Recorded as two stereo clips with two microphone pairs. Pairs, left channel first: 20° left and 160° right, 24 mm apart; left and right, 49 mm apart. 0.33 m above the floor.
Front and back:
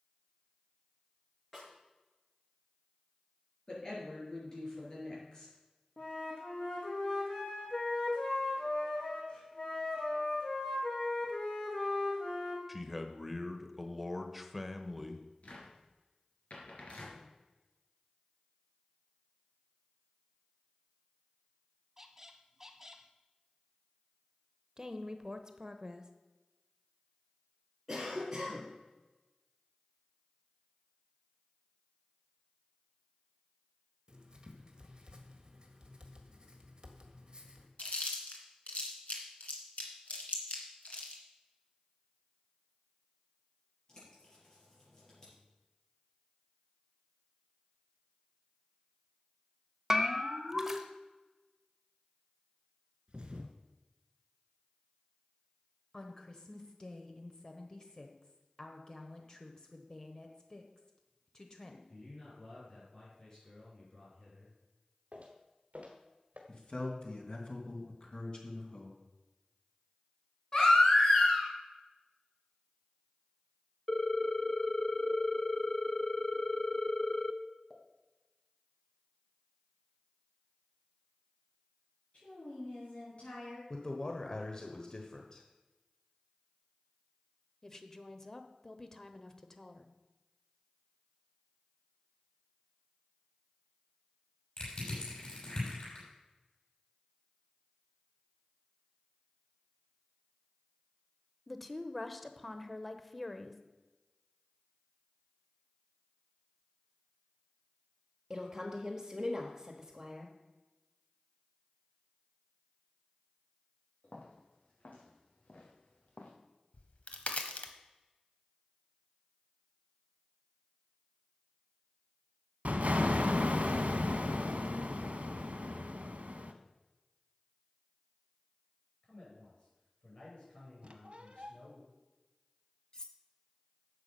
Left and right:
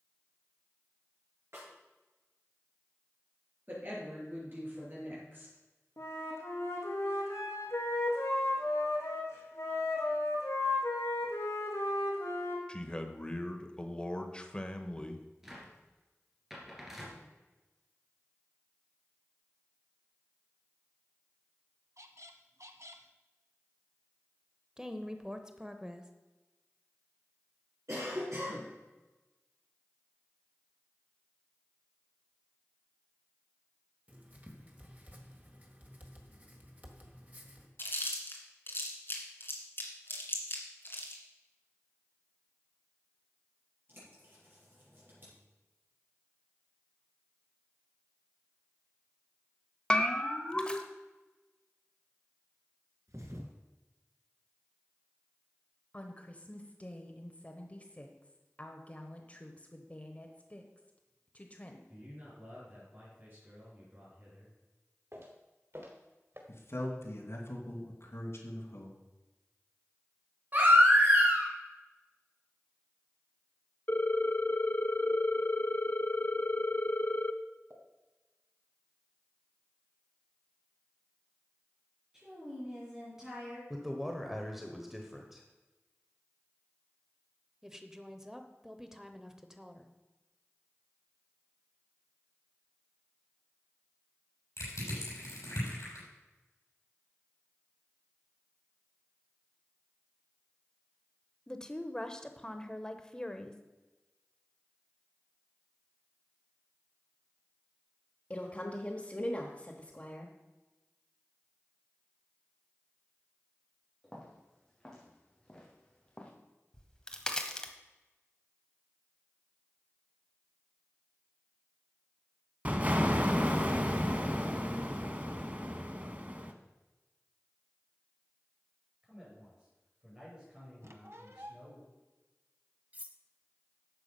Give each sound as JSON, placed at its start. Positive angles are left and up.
{"t": 1.5, "sound": "a snare drum", "azimuth_deg": -55, "distance_m": 6.5}
{"t": 3.7, "sound": "a woman speaking", "azimuth_deg": -40, "distance_m": 6.0}
{"t": 6.0, "sound": "a flute", "azimuth_deg": 65, "distance_m": 3.0}
{"t": 12.7, "sound": "a man speaking", "azimuth_deg": 130, "distance_m": 1.0}
{"t": 15.4, "sound": "a cupboard door", "azimuth_deg": -5, "distance_m": 3.0}
{"t": 22.0, "sound": "a squeak", "azimuth_deg": -85, "distance_m": 0.8}
{"t": 24.8, "sound": "a woman speaking", "azimuth_deg": -160, "distance_m": 1.0}
{"t": 27.9, "sound": "a cough", "azimuth_deg": -80, "distance_m": 3.0}
{"t": 34.1, "sound": "writing", "azimuth_deg": -130, "distance_m": 1.7}
{"t": 37.8, "sound": "chewing", "azimuth_deg": 50, "distance_m": 2.0}
{"t": 43.9, "sound": "a bird", "azimuth_deg": -45, "distance_m": 5.5}
{"t": 49.9, "sound": "a bell", "azimuth_deg": 145, "distance_m": 1.1}
{"t": 53.1, "sound": "a thud", "azimuth_deg": -110, "distance_m": 1.5}
{"t": 55.9, "sound": "a woman speaking", "azimuth_deg": 60, "distance_m": 1.1}
{"t": 61.9, "sound": "a man speaking", "azimuth_deg": -45, "distance_m": 4.5}
{"t": 65.1, "sound": "footsteps", "azimuth_deg": -120, "distance_m": 3.5}
{"t": 66.5, "sound": "a man speaking", "azimuth_deg": 65, "distance_m": 2.5}
{"t": 70.5, "sound": "a baby crying", "azimuth_deg": -40, "distance_m": 2.5}
{"t": 73.9, "sound": "a ringtone", "azimuth_deg": 95, "distance_m": 0.6}
{"t": 77.7, "sound": "a pop", "azimuth_deg": -60, "distance_m": 1.6}
{"t": 82.1, "sound": "a woman speaking", "azimuth_deg": -10, "distance_m": 5.0}
{"t": 83.7, "sound": "a man speaking", "azimuth_deg": -5, "distance_m": 1.1}
{"t": 87.6, "sound": "a woman speaking", "azimuth_deg": -20, "distance_m": 0.9}
{"t": 94.6, "sound": "crushing", "azimuth_deg": 70, "distance_m": 6.5}
{"t": 101.5, "sound": "a woman speaking", "azimuth_deg": 120, "distance_m": 0.8}
{"t": 108.3, "sound": "a woman speaking", "azimuth_deg": 135, "distance_m": 1.3}
{"t": 114.0, "sound": "footsteps", "azimuth_deg": 10, "distance_m": 4.5}
{"t": 116.7, "sound": "a crack", "azimuth_deg": 20, "distance_m": 1.1}
{"t": 122.7, "sound": "an explosion", "azimuth_deg": -150, "distance_m": 0.9}
{"t": 129.0, "sound": "a man speaking", "azimuth_deg": -15, "distance_m": 6.0}
{"t": 130.8, "sound": "a squeak", "azimuth_deg": -125, "distance_m": 0.9}
{"t": 132.9, "sound": "cutlery clinking", "azimuth_deg": -35, "distance_m": 0.7}